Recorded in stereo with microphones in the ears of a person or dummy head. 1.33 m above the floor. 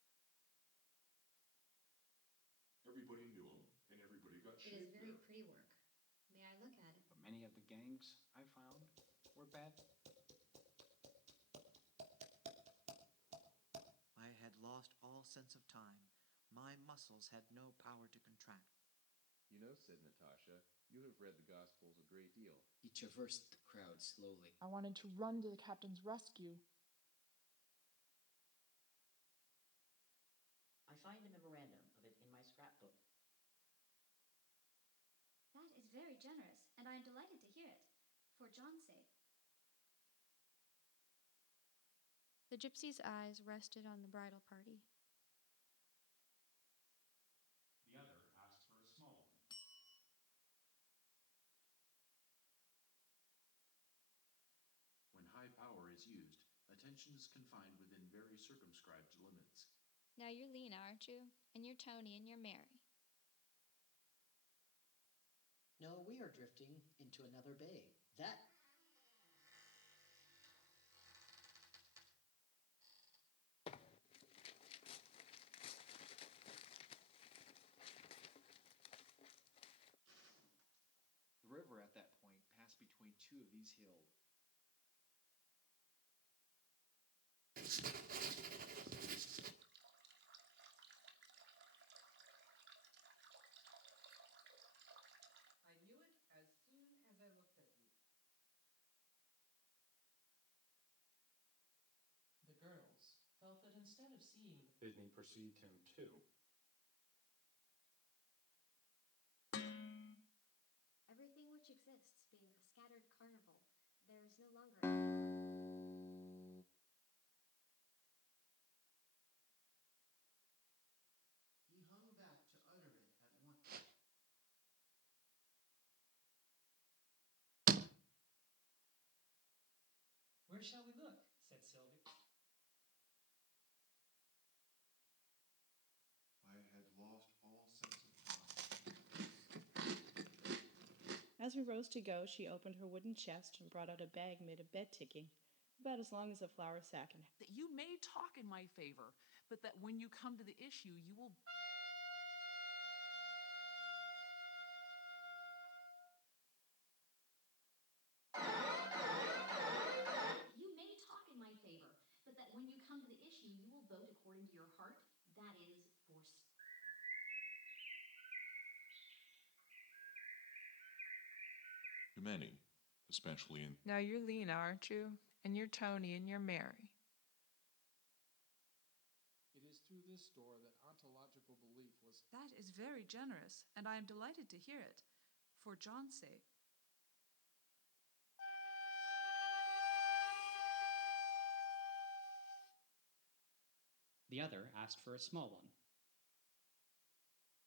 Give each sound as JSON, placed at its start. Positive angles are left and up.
{"t": 2.8, "sound": "a man speaking", "side_deg": -30, "distance_m": 9.5}
{"t": 4.6, "sound": "a woman speaking", "side_deg": -50, "distance_m": 4.0}
{"t": 7.1, "sound": "a man speaking", "side_deg": 0, "distance_m": 2.0}
{"t": 8.7, "sound": "tapping", "side_deg": -40, "distance_m": 3.0}
{"t": 14.2, "sound": "a man speaking", "side_deg": -85, "distance_m": 0.9}
{"t": 19.5, "sound": "a man speaking", "side_deg": -55, "distance_m": 1.0}
{"t": 22.8, "sound": "a man speaking", "side_deg": 50, "distance_m": 2.5}
{"t": 24.6, "sound": "a woman speaking", "side_deg": -25, "distance_m": 0.8}
{"t": 30.9, "sound": "a woman speaking", "side_deg": -20, "distance_m": 5.5}
{"t": 35.5, "sound": "a woman speaking", "side_deg": -60, "distance_m": 2.5}
{"t": 42.5, "sound": "a woman speaking", "side_deg": 70, "distance_m": 0.6}
{"t": 47.8, "sound": "a man speaking", "side_deg": -45, "distance_m": 8.5}
{"t": 49.5, "sound": "a bell", "side_deg": 25, "distance_m": 1.3}
{"t": 55.1, "sound": "a man speaking", "side_deg": 80, "distance_m": 2.5}
{"t": 60.2, "sound": "a woman speaking", "side_deg": 35, "distance_m": 0.6}
{"t": 65.8, "sound": "a man speaking", "side_deg": 40, "distance_m": 3.5}
{"t": 68.5, "sound": "a squeak", "side_deg": -20, "distance_m": 5.0}
{"t": 73.7, "sound": "tearing paper", "side_deg": 25, "distance_m": 0.5}
{"t": 80.0, "sound": "a gunshot", "side_deg": -75, "distance_m": 8.0}
{"t": 81.4, "sound": "a man speaking", "side_deg": -5, "distance_m": 1.9}
{"t": 87.6, "sound": "writing", "side_deg": -50, "distance_m": 1.6}
{"t": 89.6, "sound": "a running tap", "side_deg": -65, "distance_m": 2.5}
{"t": 95.6, "sound": "a man speaking", "side_deg": -60, "distance_m": 7.5}
{"t": 102.4, "sound": "a woman speaking", "side_deg": -30, "distance_m": 8.0}
{"t": 104.8, "sound": "a man speaking", "side_deg": -45, "distance_m": 3.5}
{"t": 109.5, "sound": "dishes clattering", "side_deg": 75, "distance_m": 3.0}
{"t": 111.1, "sound": "a woman speaking", "side_deg": 80, "distance_m": 2.5}
{"t": 114.8, "sound": "a guitar", "side_deg": 10, "distance_m": 1.1}
{"t": 121.7, "sound": "a man speaking", "side_deg": -80, "distance_m": 6.0}
{"t": 123.6, "sound": "a whoosh", "side_deg": -55, "distance_m": 1.4}
{"t": 127.7, "sound": "a door slam", "side_deg": -50, "distance_m": 0.8}
{"t": 130.5, "sound": "a man speaking", "side_deg": -30, "distance_m": 6.0}
{"t": 132.1, "sound": "a snare drum", "side_deg": -25, "distance_m": 3.0}
{"t": 136.4, "sound": "a man speaking", "side_deg": -60, "distance_m": 9.5}
{"t": 137.8, "sound": "chewing", "side_deg": -65, "distance_m": 1.1}
{"t": 141.4, "sound": "a woman speaking", "side_deg": -35, "distance_m": 0.5}
{"t": 147.4, "sound": "a woman speaking", "side_deg": 70, "distance_m": 0.7}
{"t": 151.5, "sound": "a trumpet", "side_deg": -90, "distance_m": 2.5}
{"t": 158.3, "sound": "an alarm", "side_deg": -25, "distance_m": 9.5}
{"t": 160.4, "sound": "a woman speaking", "side_deg": -70, "distance_m": 4.5}
{"t": 166.6, "sound": "a bird", "side_deg": -35, "distance_m": 0.9}
{"t": 172.2, "sound": "a man speaking", "side_deg": 35, "distance_m": 1.0}
{"t": 173.8, "sound": "a woman speaking", "side_deg": 60, "distance_m": 0.5}
{"t": 179.5, "sound": "a man speaking", "side_deg": -30, "distance_m": 1.8}
{"t": 182.3, "sound": "a woman speaking", "side_deg": -80, "distance_m": 0.6}
{"t": 188.4, "sound": "a flute", "side_deg": 80, "distance_m": 1.1}
{"t": 194.3, "sound": "a man speaking", "side_deg": -45, "distance_m": 0.9}